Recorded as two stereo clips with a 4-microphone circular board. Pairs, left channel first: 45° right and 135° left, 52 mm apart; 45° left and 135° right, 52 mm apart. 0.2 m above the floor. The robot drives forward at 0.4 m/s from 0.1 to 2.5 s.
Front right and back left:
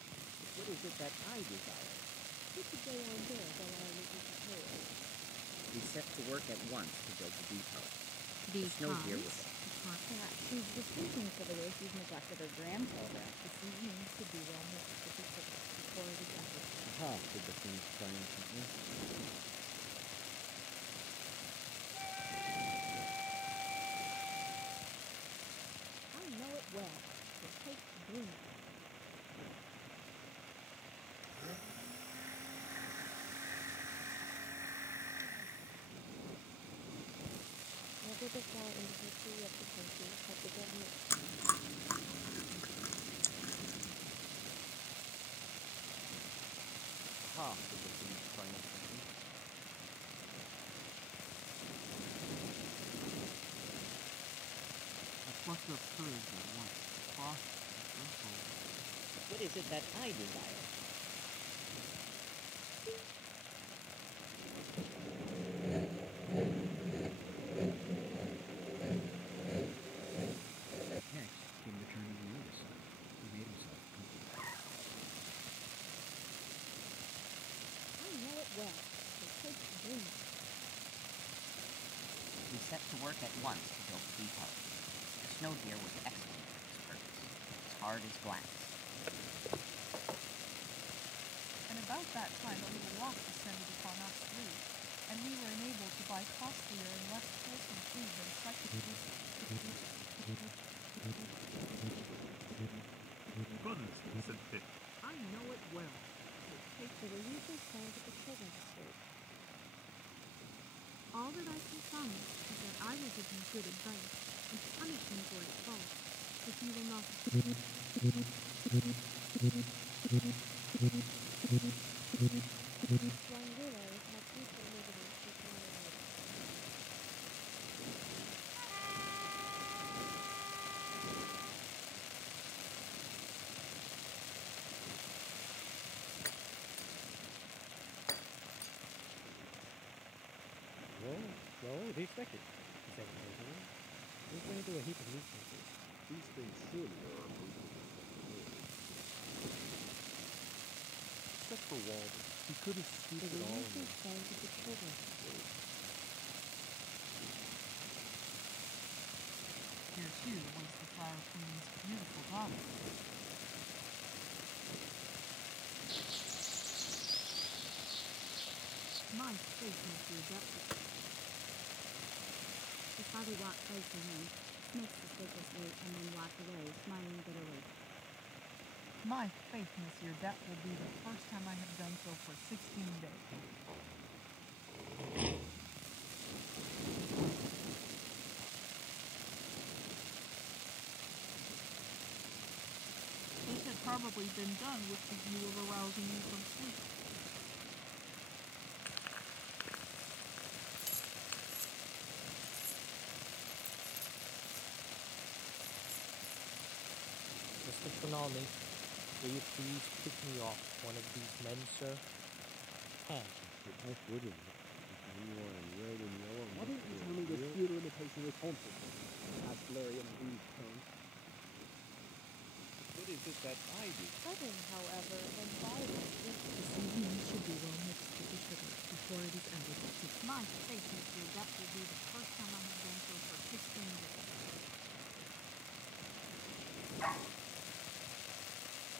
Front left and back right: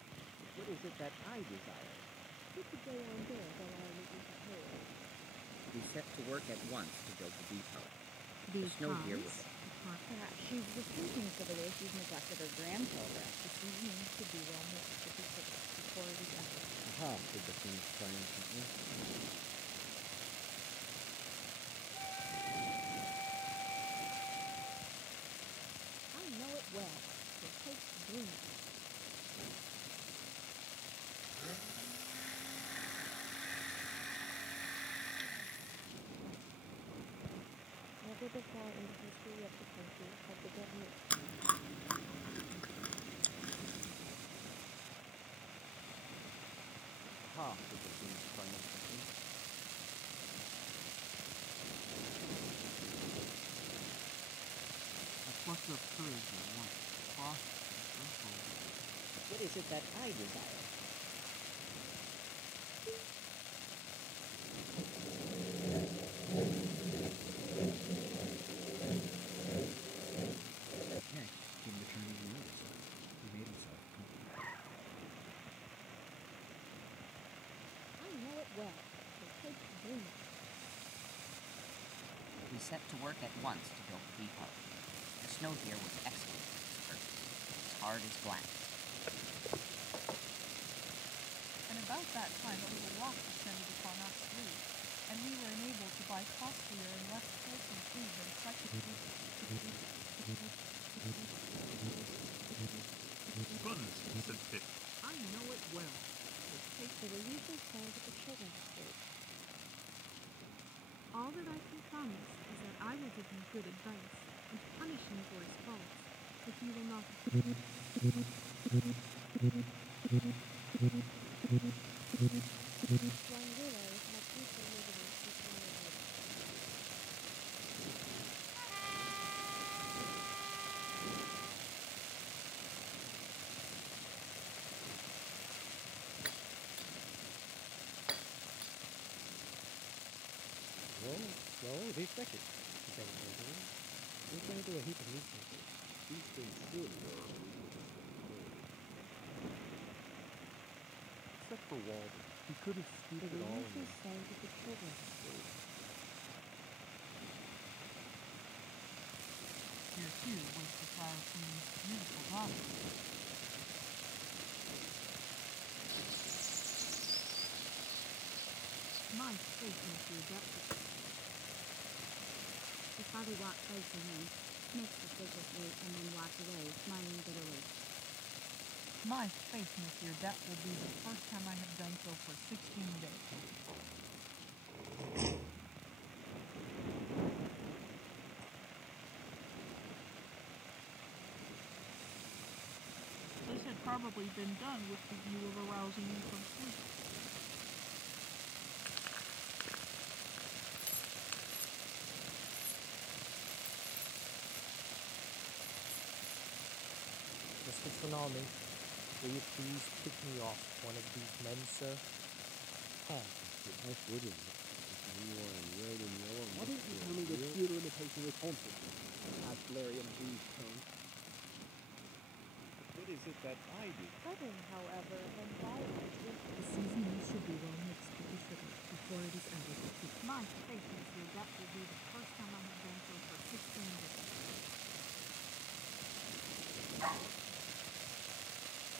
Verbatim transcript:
What is it that I desire? Put the day on deck while I am prepared. We set to work at once to build the depot. The snow gear was up. Perhaps she's repenting for the way she's neglected her grandchildren. If we need to be well met with the before it is ever. Aha, said the Phoenix triumphantly. I know it well. It takes dreaming. Never the far in the history of the country has the government. Ha, said the Phoenix triumphantly. I plucked up courage at once, crossed the threshold. What is it that I desire? Next came the turn of the other side. He made himself comfortable. I know it well. It takes dreaming. We set to work at once to build the depot. The snow gear was excellent for its purpose, as hard as glass. And about that time a little rock descended upon us three, and we were enabled to buy costlier and less wholesome food than such a Goodness, said Pip. I know it well. It takes the religious sound of the children's church. All that I can promise is that I will give you good advice and punish him for his faults, if you will not. Young widows have future liberties to tolerate. Well, well, what do you expect it? He said, we're going to do a heap of newspapers. These things surely are except for Walden. He could have stooped it all in the sound of the children's school. Here, too, was the Flower Queen's beautiful daughter. My faith must be adapted. The father walked close to him, sniffed suspiciously, and then walked away, smiling bitterly. My faith, Monsieur, that will be the first time I have done so for sixteen days. This had probably been done with the view of arousing you from sleep. Mister Tsunami, will you please pick me off one of these men, sir? Hand. I wouldn't. You are in red and yellow. Why don't you tell me the theater imitation is haunted? Asked Larry in a breeze tone. What is it that I do? Nothing, however, than violence. If you need to be well mixed with the sugar before it is added to my faith, Monsieur, that will be the first time I have done so for sixteen days.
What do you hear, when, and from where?
0.4 s a man speaking: 20° right; by 2.1 s 25° right
2.6 s a woman speaking: 160° right
5.7 s a man speaking: 170° left
8.5 s a woman speaking: 140° right
10.1 s a woman speaking: 75° right
13.4 s a woman speaking: 30° right
16.9 s a man speaking: 25° right
21.9 s a flute: 60° left
26.1 s a woman speaking: 160° left
31.2 s a blender: 125° left
38.0 s a woman speaking: 85° right
41.1 s chewing: 15° right
47.2 s a man speaking: 35° left
55.2 s a man speaking: 115° left
59.2 s a man speaking: 150° right
62.9 s a cowbell: 10° right
64.8 s sawing: 50° left
71.1 s a man speaking: 80° left
74.2 s a zipper: 15° right
78.0 s a woman speaking: 55° right
82.5 s a man speaking: 20° right
89.1 s a toilet flushing: 80° left
91.7 s a woman speaking: 120° right
98.6 s an alarm: 5° left
103.6 s a man speaking: 120° left
105.0 s a woman speaking: 90° right
107.0 s a woman speaking: 30° right
111.1 s a woman speaking: straight behind
117.3 s an alarm: 75° right
123.3 s a woman speaking: 15° left
128.6 s a trumpet: 145° left
136.2 s breaking glass: 65° right
140.9 s a man speaking: 10° left
146.1 s a man speaking: 125° right
151.3 s a man speaking: 20° right
153.2 s a woman speaking: 170° right
160.0 s a woman speaking: 30° left
165.9 s a bird: 135° right
169.1 s a woman speaking: 95° left
170.7 s a gunshot: 55° left
173.0 s a woman speaking: 120° left
179.0 s a woman speaking: straight behind
183.3 s a rattle: 165° right
193.5 s a woman speaking: 170° right
198.8 s frying: straight ahead
200.8 s keys jangling: 45° left
207.7 s a man speaking: 15° left
213.4 s a man speaking: 85° left
216.6 s a man speaking: 65° right
222.8 s a man speaking: 95° right
224.2 s a woman speaking: 95° right
226.6 s a woman speaking: 145° right
230.2 s a woman speaking: 30° left
237.0 s a dog barking: 110° right